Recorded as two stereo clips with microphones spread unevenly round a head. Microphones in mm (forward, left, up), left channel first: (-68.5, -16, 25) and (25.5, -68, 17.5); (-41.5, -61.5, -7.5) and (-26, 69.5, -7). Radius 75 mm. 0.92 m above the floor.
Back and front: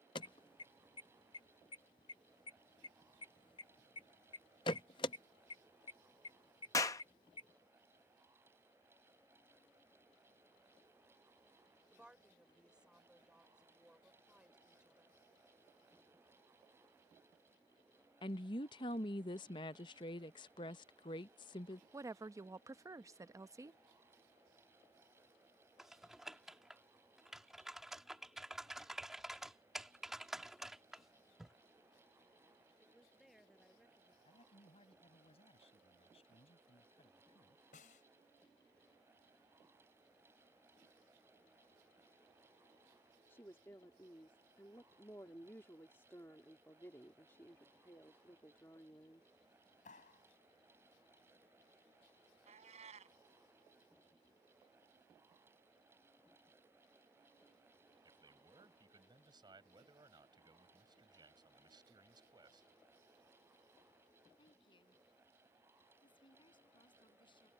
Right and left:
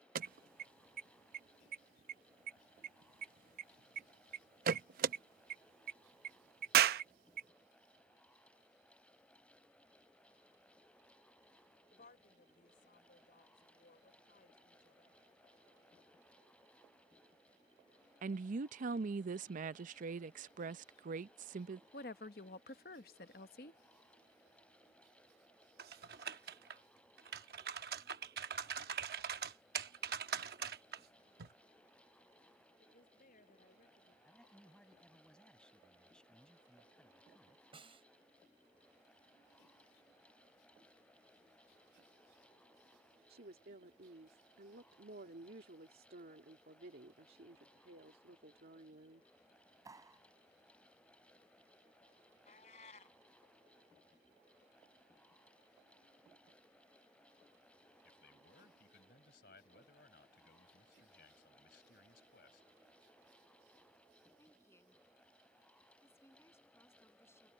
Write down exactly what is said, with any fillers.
And you tell me this magistrate expressed great sympathy? Whatever you all prefer, said Elsie. She was ill at ease, and looked more than usually stern and forbidding as she entered Hale's little drawing room. If they were, he could then decide whether or not to go with Mister Jenks on a mysterious quest. Thank you. His fingers crossed over the ship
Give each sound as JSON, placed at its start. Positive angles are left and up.
{"t": 0.1, "sound": "an alarm", "azimuth_deg": 95}
{"t": 6.7, "sound": "a clap", "azimuth_deg": 80}
{"t": 11.9, "sound": "a woman speaking", "azimuth_deg": -110}
{"t": 18.2, "sound": "a woman speaking", "azimuth_deg": 100}
{"t": 21.9, "sound": "a woman speaking", "azimuth_deg": -90}
{"t": 25.8, "sound": "typing on a keyboard", "azimuth_deg": 60}
{"t": 32.8, "sound": "a woman speaking", "azimuth_deg": -115}
{"t": 34.2, "sound": "a man speaking", "azimuth_deg": 180}
{"t": 37.7, "sound": "a snare drum", "azimuth_deg": 130}
{"t": 43.3, "sound": "a woman speaking", "azimuth_deg": 75}
{"t": 49.9, "sound": "a clap", "azimuth_deg": 150}
{"t": 52.5, "sound": "a cat meowing", "azimuth_deg": -45}
{"t": 58.0, "sound": "a man speaking", "azimuth_deg": -80}
{"t": 64.4, "sound": "a woman speaking", "azimuth_deg": -170}